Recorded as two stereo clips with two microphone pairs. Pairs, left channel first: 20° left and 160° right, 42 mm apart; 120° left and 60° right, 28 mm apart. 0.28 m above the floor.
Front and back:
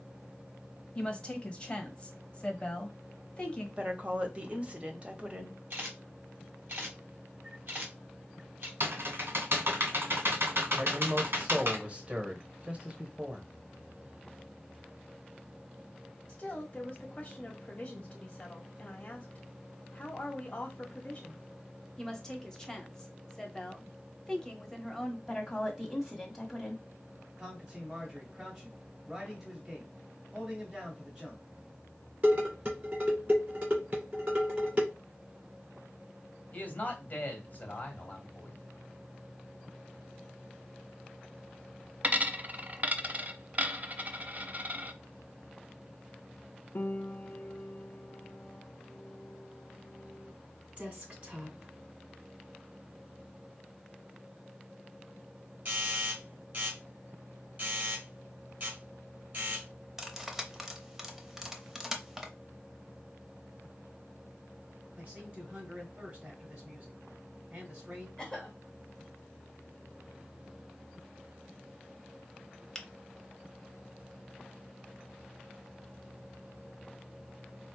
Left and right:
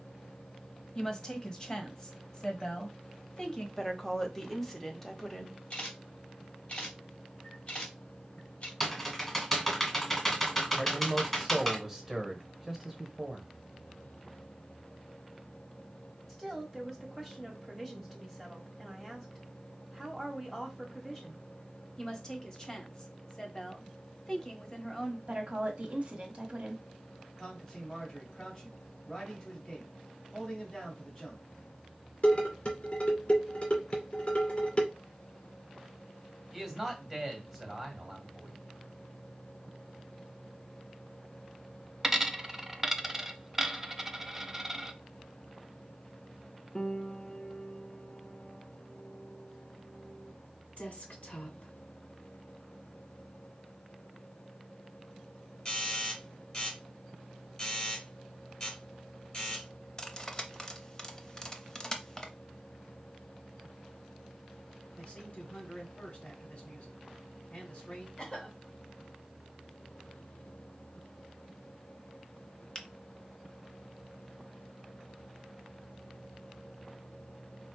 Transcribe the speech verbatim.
"You must take his chance," said Belle, thinking. "Better call it the incident," I put in. Her inmost soul was stirred, just as before. Still, there was the question of provisions to be settled, and I asked, "How are we off for provision?" "You must take his chance," said Belle, thinking within her own. "Better call it the incident," I put in. Tom could see Marjorie crouching, riding to his gate, holding him down for the jump. "He is not dead," said I in a loud voice. Desktop. They seem to hunger and thirst after this music, and the strange...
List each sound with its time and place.
0.9 s a woman speaking: 75° left, 1.2 m
3.8 s a woman speaking: 175° right, 1.0 m
5.7 s a camera shutter: 165° left, 3 m
8.8 s typing on a keyboard: 165° right, 1.4 m
10.8 s a man speaking: 135° right, 1.1 m
16.3 s a woman speaking: 35° left, 1.2 m
22.0 s a woman speaking: 85° left, 1.1 m
25.3 s a woman speaking: 70° right, 1.2 m
27.4 s a man speaking: 135° left, 1.6 m
32.2 s dishes clattering: 155° left, 2 m
36.5 s a man speaking: 20° left, 1.8 m
42.0 s a dropped coin: 135° right, 0.6 m
46.8 s a piano: 50° left, 0.5 m
50.8 s a woman speaking: 145° left, 2 m
55.6 s a doorbell: 165° left, 2.5 m
60.0 s cutlery clinking: 130° left, 0.7 m
65.0 s a man speaking: 145° left, 2.5 m
68.2 s a cough: 100° left, 1.4 m
72.8 s a finger snap: 85° left, 0.8 m